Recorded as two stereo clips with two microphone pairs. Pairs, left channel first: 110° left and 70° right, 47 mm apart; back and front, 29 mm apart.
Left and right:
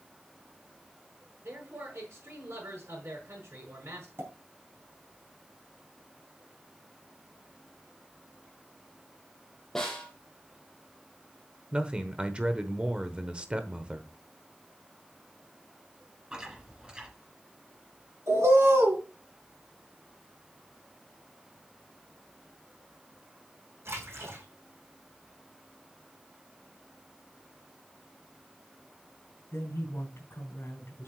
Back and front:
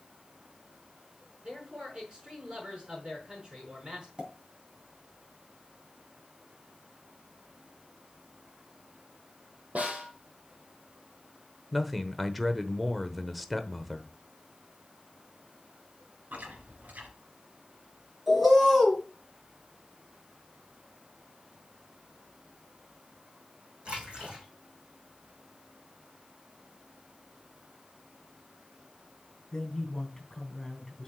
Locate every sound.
1.4 s a man speaking: 55° right, 5 m
4.2 s a pop: 50° right, 3 m
9.8 s a snare drum: 25° left, 3 m
11.7 s a man speaking: 85° right, 1.0 m
16.3 s chewing: straight ahead, 2 m
18.3 s a bird: 80° right, 2.5 m
23.9 s a splash: 50° right, 4.5 m
29.5 s a man speaking: 115° left, 3 m